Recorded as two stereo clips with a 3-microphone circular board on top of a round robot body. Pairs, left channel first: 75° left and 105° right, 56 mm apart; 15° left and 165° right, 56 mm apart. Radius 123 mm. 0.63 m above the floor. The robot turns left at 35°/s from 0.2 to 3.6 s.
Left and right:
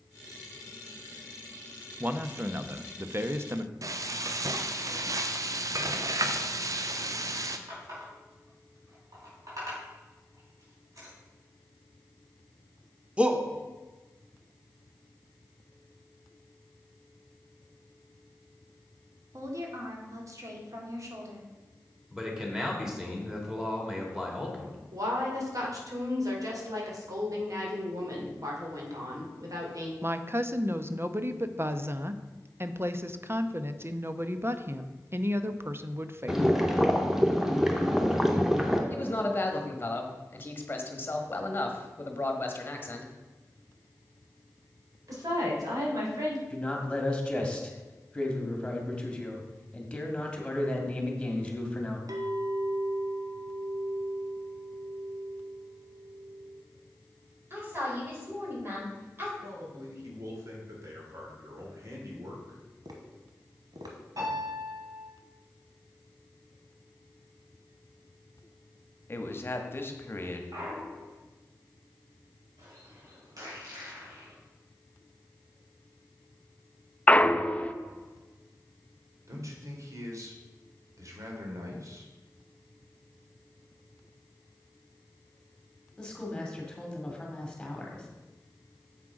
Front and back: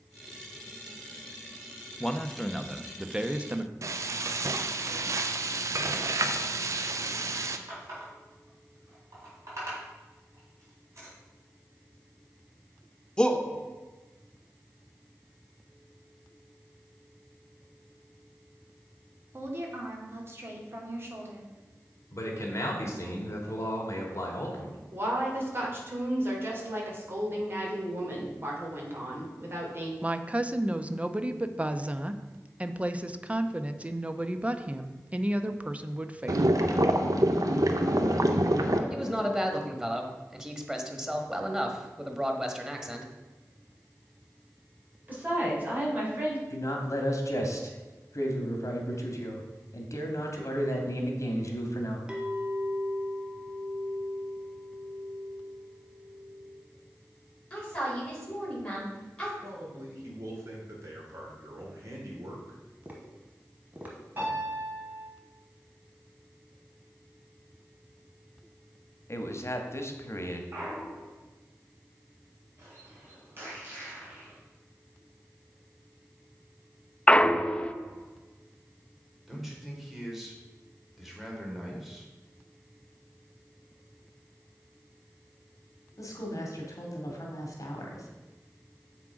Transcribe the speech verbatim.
One after another, the various demographics. Oh! Hold your arm out straight from your shoulder. But it can now be seen that the law may apply ultimately. Why the Scotch tunes are just like a scolding, nagging woman, Bartle went on, without deigning. My cousin knows nobody but Bazin, and places confidence in nobody but him. Any other person would fail. He was not a bad-looking fellow, and he expressed himself well enough, with a broad western accent. Besides, I and my friend— Do not let us jest, gravely replied Bertuccio, and dare not to utter that name again, Jules Fernand. I saw you this morning, ma'am. I Probably he will think that they are part of your own handiwork. It was at this period Don't you think he is is rather nice? The schoolmaster told him of her last hours.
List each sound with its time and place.
2.0 s a man speaking: 55° right, 0.8 m; by 3.7 s 110° right, 0.8 m
3.8 s frying: 130° right, 0.5 m
7.7 s a running tap: 125° right, 4 m
13.2 s a shout: 50° right, 1.2 m
19.3 s a woman speaking: 125° right, 2.0 m
22.1 s a man speaking: 25° right, 2.5 m
24.9 s a woman speaking: 115° right, 2.5 m
30.0 s a woman speaking: 110° right, 0.7 m
36.3 s boiling: 170° left, 0.5 m
38.9 s a man speaking: 120° left, 1.4 m
45.1 s a woman speaking: 105° right, 3 m
46.5 s a man speaking: 5° left, 2 m
52.1 s a clink: 90° right, 1.0 m
57.5 s a woman speaking: 55° right, 4 m
59.4 s a man speaking: 135° right, 2.5 m
62.9 s tapping: 95° right, 0.8 m
64.2 s a piano: 115° right, 4 m
69.1 s a man speaking: 40° left, 1.2 m
70.5 s a clunk: 120° right, 3 m
72.6 s a bird: 115° right, 4 m
77.1 s a clunk: 55° left, 0.6 m
79.3 s a man speaking: 80° right, 2 m
86.0 s a woman speaking: straight ahead, 2 m